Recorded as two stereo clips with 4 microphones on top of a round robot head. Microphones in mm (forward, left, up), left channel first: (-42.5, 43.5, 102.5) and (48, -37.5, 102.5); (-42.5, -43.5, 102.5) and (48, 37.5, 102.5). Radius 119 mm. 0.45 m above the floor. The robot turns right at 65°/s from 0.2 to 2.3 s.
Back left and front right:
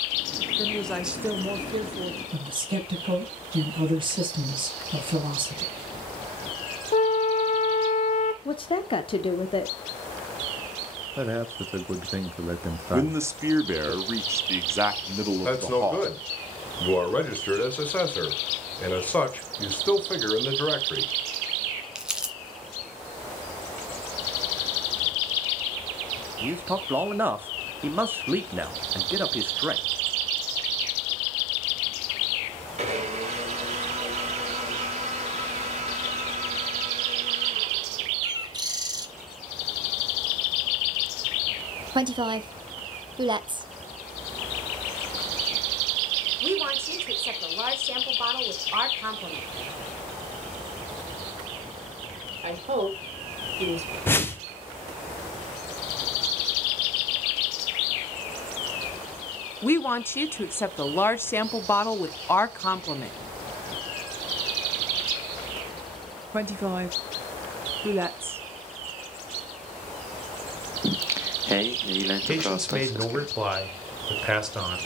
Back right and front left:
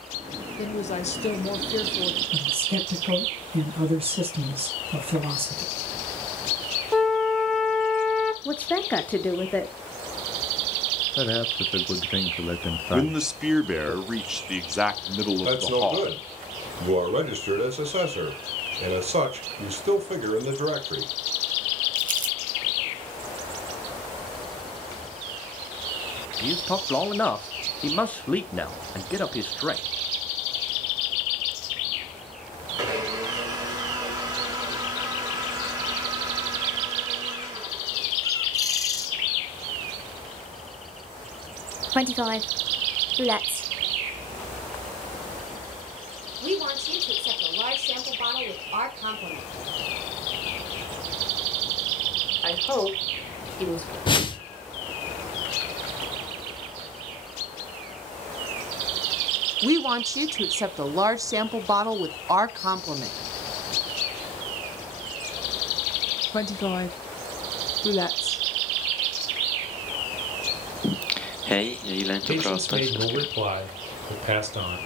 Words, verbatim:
Then was I still more fearful and skeptical in other systems of philosophy. What's that got to do with it? Perhaps it's a good thing to let him fight. When the spear bearer reached the exact middle of That's the hall... That's no good. You are registered as assessor, and as such, you still figure in the directory. He's talked long enough. He must sleep now and get up his strength. Twenty-five. Let's. We want you to accept a large sample bottle with our compliment. I hope it is. We want you to accept a large sample bottle with our compliment. Twenty-five. Let's. Hej, jag gillar inte att prata. No reply, but passed on.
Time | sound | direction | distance
0.6 | a woman speaking | 155° right | 1.8 m
2.3 | a man speaking | 5° left | 4 m
6.9 | a flute | 135° left | 0.9 m
8.4 | a woman speaking | 150° left | 1.0 m
11.2 | a man speaking | 75° right | 0.8 m
12.9 | a man speaking | 35° right | 1.2 m
15.4 | a man speaking | 60° left | 2 m
21.9 | crumpling | 40° left | 1.8 m
26.4 | a man speaking | 80° right | 1.0 m
32.8 | a blender | 15° right | 3.5 m
38.2 | a bird | 85° right | 2.0 m
42.0 | a woman speaking | 25° right | 0.9 m
46.4 | a woman speaking | 25° left | 2 m
52.4 | a woman speaking | 60° right | 2 m
54.1 | a whoosh | 160° right | 1.4 m
59.6 | a woman speaking | 80° left | 0.8 m
66.3 | a woman speaking | 100° right | 0.8 m
70.8 | singing | 75° right | 1.2 m
72.3 | a man speaking | 45° left | 2.5 m